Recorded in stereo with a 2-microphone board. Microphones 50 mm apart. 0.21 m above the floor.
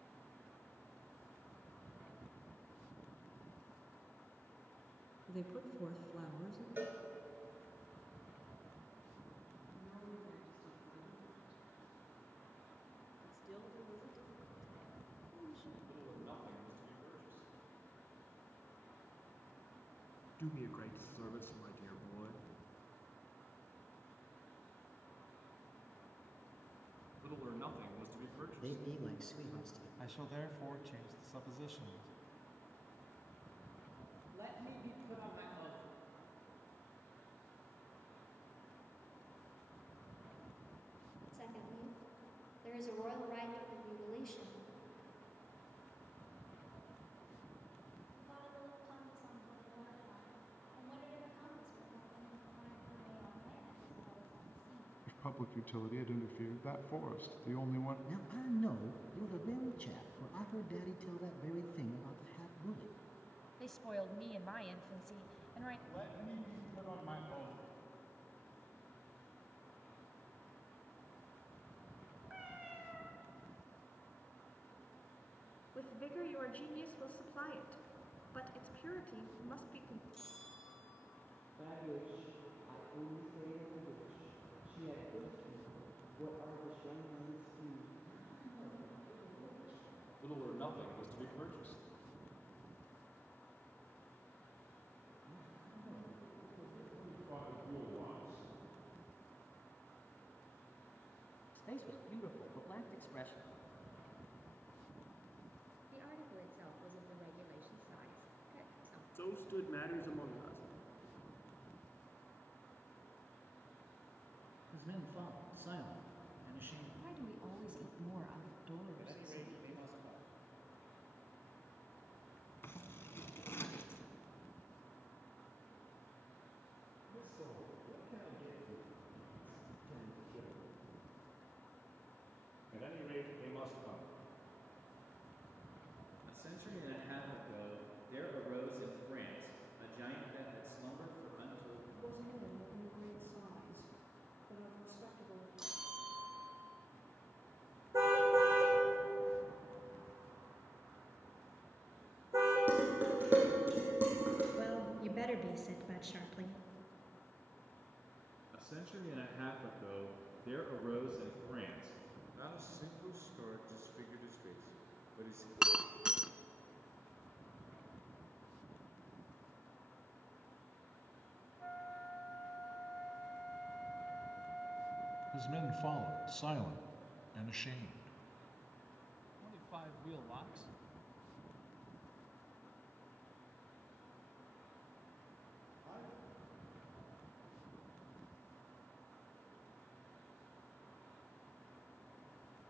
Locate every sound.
5.3 s a woman speaking: 5° left (ahead or behind), 3 m
6.8 s a cowbell: 45° right (ahead or behind), 3.5 m
9.8 s a woman speaking: 25° right (ahead or behind), 7.5 m
13.2 s a woman speaking: 5° right (ahead or behind), 3 m
15.9 s a man speaking: 45° right (ahead or behind), 7 m
20.4 s a man speaking: 45° left (ahead or behind), 1.7 m
27.2 s a man speaking: 45° right (ahead or behind), 2.5 m
28.6 s a man speaking: 15° left (ahead or behind), 3 m
30.0 s a man speaking: centre (ahead or behind), 1.1 m
34.3 s a man speaking: 70° right (ahead or behind), 4.5 m
41.3 s a woman speaking: 10° left (ahead or behind), 5 m
48.2 s a woman speaking: 15° right (ahead or behind), 6 m
55.1 s a man speaking: 40° left (ahead or behind), 1.3 m
58.1 s a man speaking: 25° left (ahead or behind), 1.3 m
63.6 s a woman speaking: 10° left (ahead or behind), 1.0 m
65.9 s a man speaking: 20° left (ahead or behind), 8 m
72.3 s a cat meowing: 20° right (ahead or behind), 5.5 m
75.8 s a woman speaking: 30° left (ahead or behind), 1.9 m
80.1 s a bell: 15° left (ahead or behind), 3 m
81.6 s a woman speaking: 25° right (ahead or behind), 5 m
88.0 s a man speaking: 35° right (ahead or behind), 8.5 m
90.2 s a man speaking: 25° left (ahead or behind), 6 m
95.3 s a man speaking: 30° right (ahead or behind), 9 m
96.9 s a man speaking: 75° right (ahead or behind), 7 m
101.5 s a man speaking: 35° left (ahead or behind), 1.5 m
105.9 s a woman speaking: 35° right (ahead or behind), 3 m
109.2 s a man speaking: 50° left (ahead or behind), 2 m
114.7 s a man speaking: 45° right (ahead or behind), 3 m
117.0 s a woman speaking: 25° right (ahead or behind), 1.5 m
119.0 s a man speaking: 75° right (ahead or behind), 3 m
122.6 s scissors: 50° left (ahead or behind), 1.7 m
127.1 s a man speaking: 35° right (ahead or behind), 5.5 m
132.7 s a man speaking: 5° right (ahead or behind), 4.5 m
136.3 s a man speaking: 50° right (ahead or behind), 4 m
141.9 s a woman speaking: 45° right (ahead or behind), 5 m
145.6 s a bell: 10° right (ahead or behind), 2.0 m
147.9 s a car horn: 80° right, 6 m
152.7 s dishes clattering: 40° right (ahead or behind), 6 m
154.6 s a woman speaking: 5° right (ahead or behind), 3 m
158.5 s a man speaking: 20° right (ahead or behind), 1.8 m
162.3 s a man speaking: 60° right (ahead or behind), 3 m
165.6 s breaking glass: 15° right (ahead or behind), 0.8 m
171.6 s a flute: centre (ahead or behind), 2.0 m
175.3 s a man speaking: 10° left (ahead or behind), 1.1 m
179.4 s a man speaking: 20° right (ahead or behind), 1.0 m
185.8 s a man speaking: 75° right (ahead or behind), 7 m